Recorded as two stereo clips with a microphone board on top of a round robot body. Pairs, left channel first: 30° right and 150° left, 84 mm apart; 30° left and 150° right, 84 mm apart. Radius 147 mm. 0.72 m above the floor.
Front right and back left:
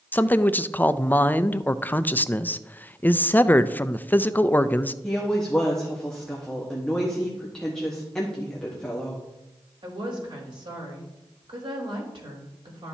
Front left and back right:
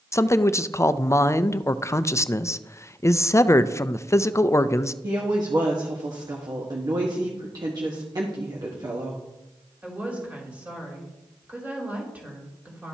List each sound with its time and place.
0.1 s a man speaking: 20° left, 0.6 m
5.0 s a woman speaking: 110° right, 1.4 m
9.8 s a woman speaking: 140° left, 4 m